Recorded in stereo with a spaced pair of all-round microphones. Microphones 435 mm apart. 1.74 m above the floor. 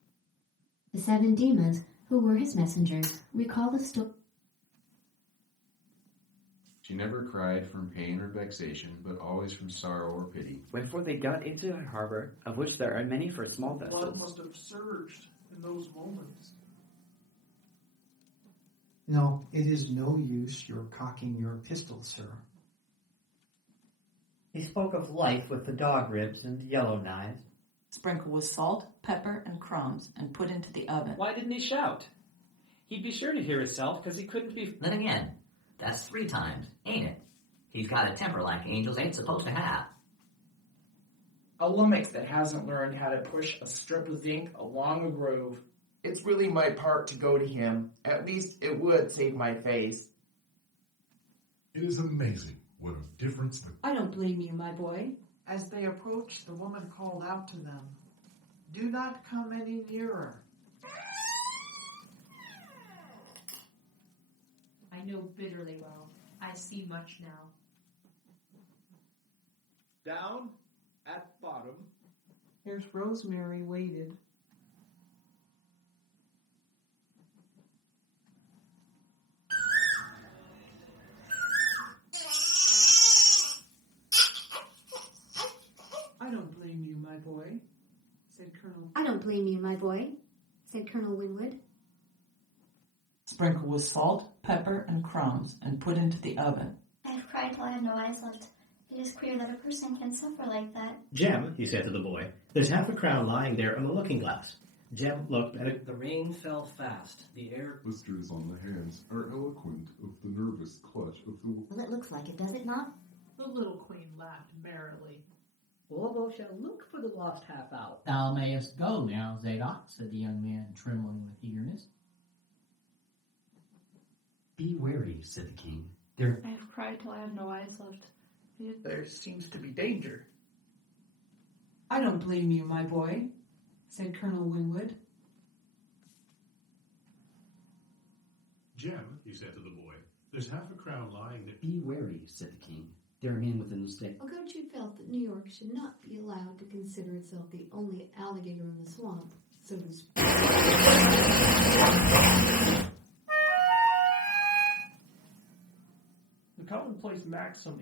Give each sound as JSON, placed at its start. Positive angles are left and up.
{"t": 0.9, "sound": "a woman speaking", "side_deg": 70, "distance_m": 2.0}
{"t": 3.0, "sound": "a dropped coin", "side_deg": -10, "distance_m": 1.2}
{"t": 6.8, "sound": "a man speaking", "side_deg": 55, "distance_m": 0.8}
{"t": 10.7, "sound": "a man speaking", "side_deg": -5, "distance_m": 0.6}
{"t": 13.6, "sound": "a woman speaking", "side_deg": 55, "distance_m": 1.2}
{"t": 19.1, "sound": "a man speaking", "side_deg": 25, "distance_m": 1.3}
{"t": 24.5, "sound": "a man speaking", "side_deg": 15, "distance_m": 1.1}
{"t": 27.9, "sound": "a woman speaking", "side_deg": -55, "distance_m": 0.7}
{"t": 31.2, "sound": "a man speaking", "side_deg": 10, "distance_m": 0.8}
{"t": 34.8, "sound": "a man speaking", "side_deg": 45, "distance_m": 1.5}
{"t": 41.6, "sound": "a woman speaking", "side_deg": 25, "distance_m": 1.2}
{"t": 46.0, "sound": "a woman speaking", "side_deg": -50, "distance_m": 0.7}
{"t": 51.7, "sound": "a man speaking", "side_deg": 60, "distance_m": 1.7}
{"t": 53.8, "sound": "a woman speaking", "side_deg": 15, "distance_m": 1.0}
{"t": 55.5, "sound": "a woman speaking", "side_deg": -35, "distance_m": 0.8}
{"t": 60.8, "sound": "a squeak", "side_deg": -5, "distance_m": 0.9}
{"t": 64.9, "sound": "a woman speaking", "side_deg": 60, "distance_m": 1.1}
{"t": 70.0, "sound": "a man speaking", "side_deg": -25, "distance_m": 0.7}
{"t": 72.7, "sound": "a woman speaking", "side_deg": 50, "distance_m": 0.6}
{"t": 79.5, "sound": "a bird", "side_deg": -60, "distance_m": 0.7}
{"t": 82.1, "sound": "a baby crying", "side_deg": 10, "distance_m": 0.9}
{"t": 86.2, "sound": "a woman speaking", "side_deg": -30, "distance_m": 0.7}
{"t": 89.0, "sound": "a woman speaking", "side_deg": -40, "distance_m": 0.8}
{"t": 93.3, "sound": "a woman speaking", "side_deg": -50, "distance_m": 0.7}
{"t": 97.0, "sound": "a woman speaking", "side_deg": 65, "distance_m": 1.5}
{"t": 101.1, "sound": "a man speaking", "side_deg": 20, "distance_m": 0.7}
{"t": 105.9, "sound": "a man speaking", "side_deg": 25, "distance_m": 1.0}
{"t": 107.8, "sound": "a man speaking", "side_deg": 60, "distance_m": 0.9}
{"t": 111.7, "sound": "a woman speaking", "side_deg": 35, "distance_m": 0.7}
{"t": 113.4, "sound": "a woman speaking", "side_deg": -45, "distance_m": 0.6}
{"t": 115.9, "sound": "a man speaking", "side_deg": 30, "distance_m": 0.5}
{"t": 118.0, "sound": "a man speaking", "side_deg": 65, "distance_m": 2.0}
{"t": 124.6, "sound": "a man speaking", "side_deg": 75, "distance_m": 1.8}
{"t": 126.4, "sound": "a woman speaking", "side_deg": 5, "distance_m": 0.6}
{"t": 128.8, "sound": "a man speaking", "side_deg": 20, "distance_m": 1.0}
{"t": 131.9, "sound": "a woman speaking", "side_deg": 60, "distance_m": 1.3}
{"t": 138.7, "sound": "a man speaking", "side_deg": 45, "distance_m": 1.3}
{"t": 141.6, "sound": "a man speaking", "side_deg": 30, "distance_m": 1.6}
{"t": 144.2, "sound": "a woman speaking", "side_deg": 0, "distance_m": 1.6}
{"t": 150.2, "sound": "breathing", "side_deg": 20, "distance_m": 0.8}
{"t": 153.3, "sound": "a flute", "side_deg": -55, "distance_m": 0.7}
{"t": 156.6, "sound": "a man speaking", "side_deg": 10, "distance_m": 1.1}